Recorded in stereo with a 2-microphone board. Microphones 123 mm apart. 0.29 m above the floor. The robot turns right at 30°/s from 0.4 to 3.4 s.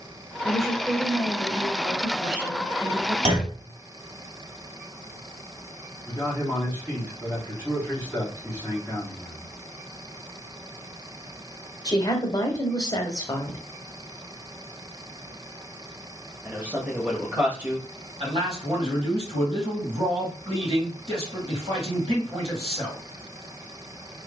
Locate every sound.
0.5 s a woman speaking: 5° left (ahead or behind), 1.1 m; by 3.1 s 20° right (ahead or behind), 1.1 m
3.2 s a clunk: 60° right (ahead or behind), 1.4 m; by 3.6 s 55° right (ahead or behind), 1.4 m
6.1 s a man speaking: 10° right (ahead or behind), 2.5 m
11.8 s a woman speaking: 35° left (ahead or behind), 1.1 m
16.4 s a man speaking: 15° right (ahead or behind), 1.5 m
18.2 s a man speaking: 50° right (ahead or behind), 2.5 m